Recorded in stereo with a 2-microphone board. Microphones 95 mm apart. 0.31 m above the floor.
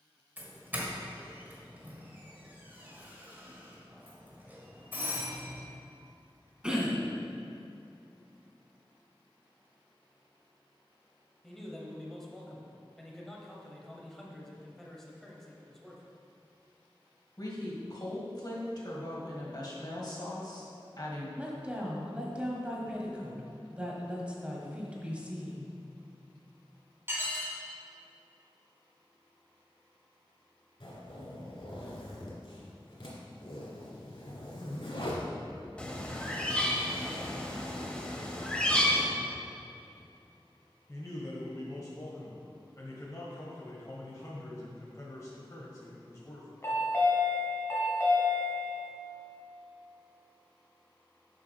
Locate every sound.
0.4 s a doorbell: 20° right (ahead or behind), 1.4 m
6.6 s throat clearing: 10° right (ahead or behind), 1.3 m
11.4 s a man speaking: 5° left (ahead or behind), 1.4 m
17.4 s a woman speaking: 45° left (ahead or behind), 1.7 m
21.4 s a woman speaking: 15° right (ahead or behind), 1.5 m
27.1 s dishes clattering: 25° right (ahead or behind), 1.5 m
30.8 s a zipper: 65° left (ahead or behind), 2 m
35.8 s a bird: 15° left (ahead or behind), 1.0 m
40.9 s a man speaking: 35° left (ahead or behind), 1.4 m
46.6 s a chime: 30° left (ahead or behind), 2 m